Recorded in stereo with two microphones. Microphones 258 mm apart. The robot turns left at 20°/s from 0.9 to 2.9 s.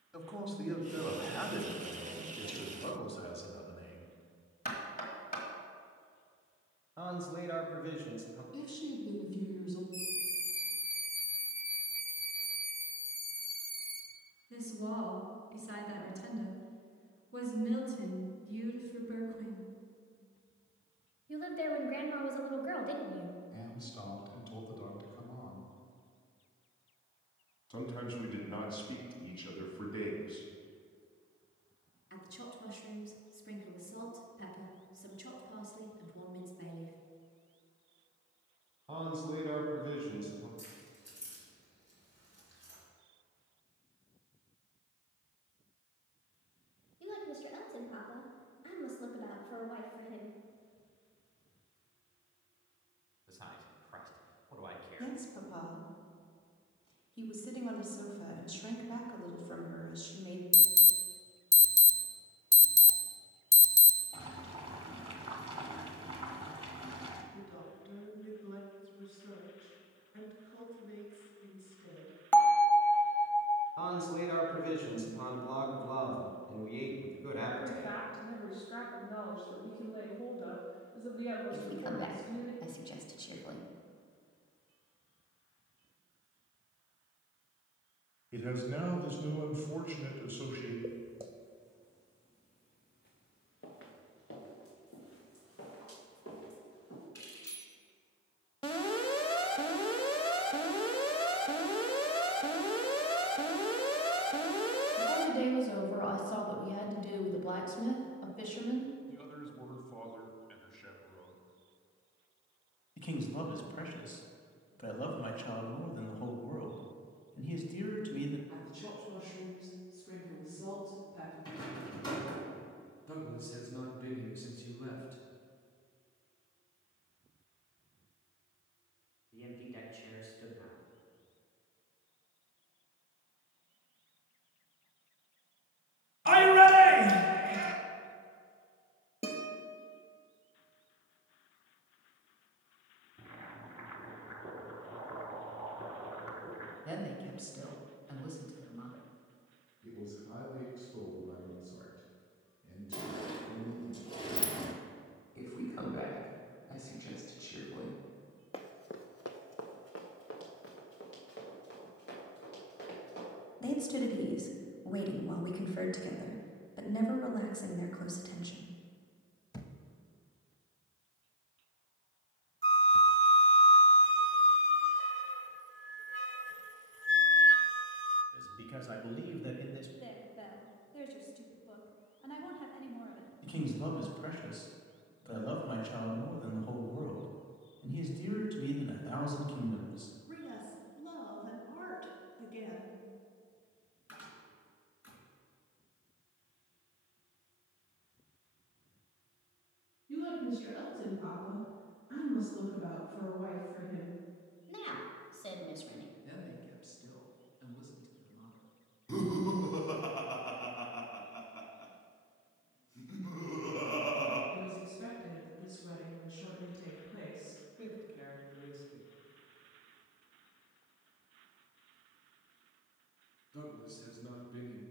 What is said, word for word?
Of course, the other had it. It's just Puddles has another name. Hans laid our provisions. If she had been a few years old. This wall, beside that rotunda, was Milton, beautiful Berquin. You lived there when Grandma was a little girl, didn't you? Anne stopped and told the dog to come on. Sometimes we did not speak to each other for days. Add the chopped mushrooms, sprinkle with salt, pepper, some chopped parsley, and one minced bay leaf. Hans laid our provisions upon. You like Mister Elton, Papa? I must look about for a wife for him. Besides, Christ, what do I care? Yes, Papa. He was sitting on the sofa and shrank back a little from her as she made... The doctor neglects research and cultivates instead. Hans laid our provisions upon a block of lava, and we ate with good appetite. In fact, and every scrap of knowledge that we can lay hold of is of the utmost. If we come back, I suggested cheerfully. It has now this new unfortunate association. Before the day was over, I saw what we had to do with a blacksmith, a fisherman. The others were her father and her chaperone. The king's love is precious, but I love my child more than the whole world. And he is dearer to me than... Add the chopped mushrooms, sprinkle with salt, pepper. Douglas has not been here since you left. The empty deck chair stood out. Are you ready? Then they kept still and listened to their mother. It was highly extolled by Mozart, and if we come back, I suggested cheerfully. They had stood at ease, waiting while we conferred together, but never relaxing their close attention. Because I believe that in this... There, Belle. There's your stupid book, and I won't have any more of it. The king's love is precious, but I love my child more than the whole world, and he is dearer to me than a thousand kingdoms. Bring us love and art again. You like Mister Elton, Papa? I must look about for a wife for him. Now, said Miss Rennie. Then they kept still and listened to their mother. It was expected that this wedding would shortly take place. Fifth characteristic. Douglas has not been in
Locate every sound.
0.1 s a man speaking: straight behind, 1.5 m; by 4.1 s 140° left, 1.5 m
4.7 s knocking: 35° left (ahead or behind), 1.5 m
7.0 s a man speaking: 10° right (ahead or behind), 1.0 m
8.5 s a woman speaking: 15° left (ahead or behind), 2 m
9.9 s a scream: 60° left (ahead or behind), 2 m
14.5 s a woman speaking: 55° left (ahead or behind), 1.8 m
21.3 s a woman speaking: 35° left (ahead or behind), 1.2 m
23.5 s a man speaking: 15° left (ahead or behind), 1.6 m
27.7 s a man speaking: 20° left (ahead or behind), 1.7 m
32.1 s a woman speaking: 50° left (ahead or behind), 1.5 m
38.9 s a man speaking: 20° right (ahead or behind), 1.3 m
40.6 s keys jangling: 45° left (ahead or behind), 2.5 m
47.0 s a woman speaking: 25° left (ahead or behind), 0.9 m
53.3 s a man speaking: 15° right (ahead or behind), 1.5 m
55.0 s a woman speaking: 20° left (ahead or behind), 1.5 m
60.5 s an alarm: 15° left (ahead or behind), 0.6 m
64.1 s boiling: 20° right (ahead or behind), 0.9 m
67.3 s a woman speaking: 55° left (ahead or behind), 2.5 m
72.3 s a bell: 5° left (ahead or behind), 0.5 m
73.8 s a man speaking: 15° left (ahead or behind), 1.6 m
77.5 s a woman speaking: 20° left (ahead or behind), 1.2 m
81.5 s a woman speaking: 20° left (ahead or behind), 1.0 m
88.3 s a man speaking: 10° right (ahead or behind), 1.1 m
90.8 s footsteps: 35° right (ahead or behind), 0.9 m; by 97.0 s 65° left (ahead or behind), 4 m
97.2 s keys jangling: 10° left (ahead or behind), 1.8 m
98.6 s an alarm: 20° left (ahead or behind), 0.7 m
105.0 s a woman speaking: 30° left (ahead or behind), 1.2 m
109.1 s a man speaking: centre (ahead or behind), 1.3 m
113.0 s a man speaking: 30° left (ahead or behind), 1.0 m
118.5 s a woman speaking: 15° left (ahead or behind), 3 m
121.5 s a rattle: 15° left (ahead or behind), 2.5 m
123.1 s a man speaking: 10° left (ahead or behind), 1.7 m
129.3 s a man speaking: 10° left (ahead or behind), 3 m
136.2 s a shout: 35° right (ahead or behind), 1.1 m
139.2 s a guitar: 25° left (ahead or behind), 1.3 m
143.2 s boiling: 10° right (ahead or behind), 1.2 m
146.8 s a woman speaking: 5° right (ahead or behind), 1.3 m
149.8 s a man speaking: 10° right (ahead or behind), 2.5 m
152.9 s a sliding door: 20° left (ahead or behind), 1.0 m
155.3 s a woman speaking: 10° left (ahead or behind), 1.7 m
158.5 s running footsteps: 25° left (ahead or behind), 0.9 m; by 163.3 s 40° left (ahead or behind), 4.5 m
163.6 s a woman speaking: 15° left (ahead or behind), 1.1 m
169.5 s a thud: 15° left (ahead or behind), 0.5 m
172.6 s a flute: 50° right (ahead or behind), 0.6 m
178.3 s a man speaking: 15° right (ahead or behind), 0.9 m
180.0 s a woman speaking: 25° left (ahead or behind), 1.4 m
183.4 s a man speaking: 15° left (ahead or behind), 1.6 m
190.3 s a woman speaking: 30° left (ahead or behind), 2 m
194.1 s a cupboard door: 60° left (ahead or behind), 3 m
200.1 s a woman speaking: 55° left (ahead or behind), 2.5 m
204.7 s a woman speaking: 25° left (ahead or behind), 1.3 m
206.2 s a woman speaking: 45° left (ahead or behind), 2 m
209.1 s laughter: 15° left (ahead or behind), 1.9 m
214.5 s a woman speaking: 55° left (ahead or behind), 2.0 m
217.8 s a man speaking: 35° left (ahead or behind), 1.7 m
223.5 s a man speaking: 15° left (ahead or behind), 2.5 m